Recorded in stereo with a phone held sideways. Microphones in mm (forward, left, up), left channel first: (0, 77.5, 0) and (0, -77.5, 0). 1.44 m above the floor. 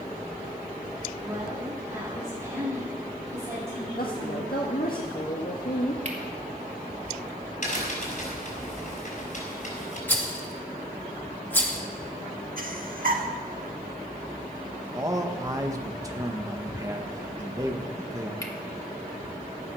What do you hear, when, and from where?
1.2 s a woman speaking: 20° right (ahead or behind), 8.5 m
4.0 s a man speaking: 70° left (ahead or behind), 1.7 m
6.0 s cutlery clinking: 55° right (ahead or behind), 3 m
7.6 s a crack: 60° left (ahead or behind), 5.5 m
10.1 s a rattle: 15° left (ahead or behind), 2.0 m
12.6 s breathing: 65° right (ahead or behind), 1.7 m
14.9 s a man speaking: 25° right (ahead or behind), 1.6 m
18.4 s cutlery clinking: 20° left (ahead or behind), 1.5 m